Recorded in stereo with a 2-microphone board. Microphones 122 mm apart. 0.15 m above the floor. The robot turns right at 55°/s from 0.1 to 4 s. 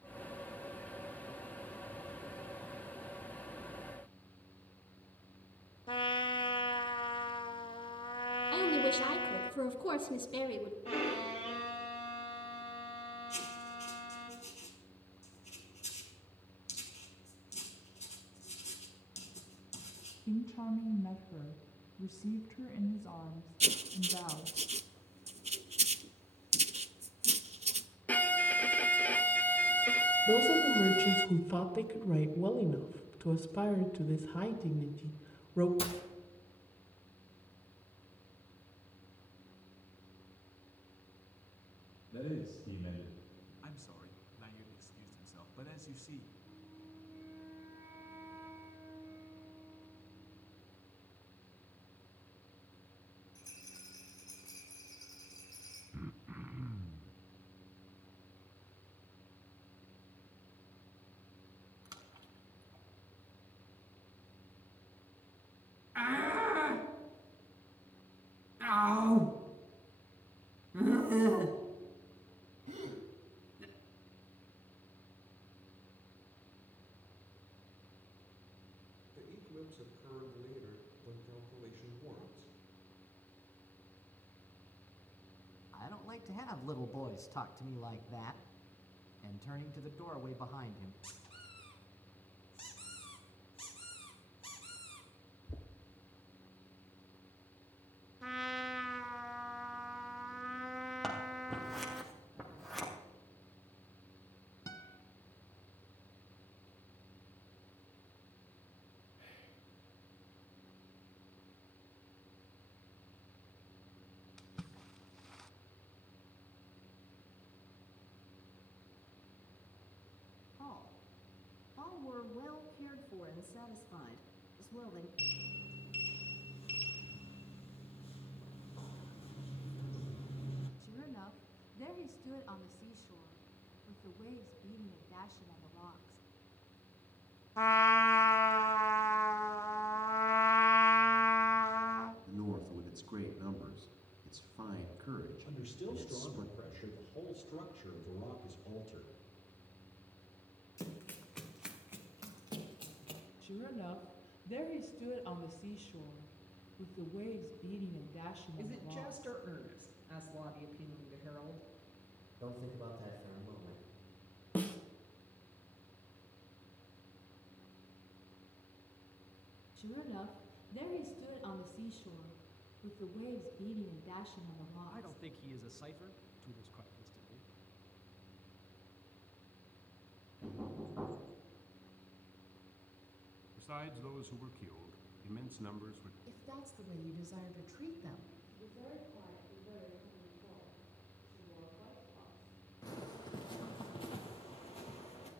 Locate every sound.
5.9 s a trumpet: 45° left (ahead or behind), 0.6 m
8.5 s a woman speaking: 45° left (ahead or behind), 2.5 m
10.8 s a violin: 60° left (ahead or behind), 3.5 m
13.3 s writing: 75° left (ahead or behind), 2.5 m
20.3 s a woman speaking: 25° left (ahead or behind), 1.1 m
23.6 s writing: 70° right (ahead or behind), 0.5 m
28.1 s a violin: 15° left (ahead or behind), 0.5 m
30.3 s a woman speaking: 20° left (ahead or behind), 3 m
35.8 s breaking glass: 55° left (ahead or behind), 1.9 m
42.1 s a man speaking: 50° left (ahead or behind), 3.5 m
43.6 s a man speaking: 25° left (ahead or behind), 1.6 m
46.4 s a flute: 20° right (ahead or behind), 1.4 m
53.4 s a rattle: 35° left (ahead or behind), 7.5 m
55.9 s throat clearing: 15° right (ahead or behind), 0.6 m
61.9 s a splash: 35° right (ahead or behind), 2 m
66.0 s a shout: 15° right (ahead or behind), 2.5 m
72.7 s a gasp: 75° right (ahead or behind), 4 m
79.2 s a man speaking: 20° right (ahead or behind), 6.5 m
85.7 s a man speaking: 25° left (ahead or behind), 1.2 m
91.0 s a squeak: 50° left (ahead or behind), 4 m
95.5 s knocking: 40° left (ahead or behind), 1.3 m
98.2 s a trumpet: centre (ahead or behind), 1.0 m
101.0 s scissors: centre (ahead or behind), 3.5 m
104.7 s a guitar: 25° left (ahead or behind), 1.5 m
109.2 s whispering: 65° left (ahead or behind), 3.5 m
114.4 s a splash: 5° left (ahead or behind), 0.6 m
120.6 s a woman speaking: 40° left (ahead or behind), 2 m
125.2 s a sliding door: 55° left (ahead or behind), 1.7 m
130.8 s a woman speaking: 25° left (ahead or behind), 1.2 m
137.6 s a trumpet: 25° left (ahead or behind), 1.0 m
142.3 s a man speaking: 40° right (ahead or behind), 2 m
145.4 s a man speaking: 75° left (ahead or behind), 5.5 m
150.8 s running footsteps: 30° left (ahead or behind), 2.5 m; by 153.2 s 50° right (ahead or behind), 3.5 m
153.4 s a woman speaking: 70° left (ahead or behind), 3 m
158.6 s a woman speaking: 15° right (ahead or behind), 3.5 m
162.4 s a man speaking: 30° right (ahead or behind), 8 m
164.6 s a snare drum: 15° left (ahead or behind), 1.6 m
169.8 s a woman speaking: 55° left (ahead or behind), 2.5 m
174.9 s a man speaking: 5° left (ahead or behind), 1.0 m
180.4 s knocking: 10° right (ahead or behind), 1.0 m
183.6 s a man speaking: 15° right (ahead or behind), 1.0 m
186.3 s a woman speaking: 30° right (ahead or behind), 2 m
188.4 s a woman speaking: 10° right (ahead or behind), 7.5 m
192.8 s footsteps: 30° left (ahead or behind), 3 m; by 195.3 s 65° left (ahead or behind), 3.5 m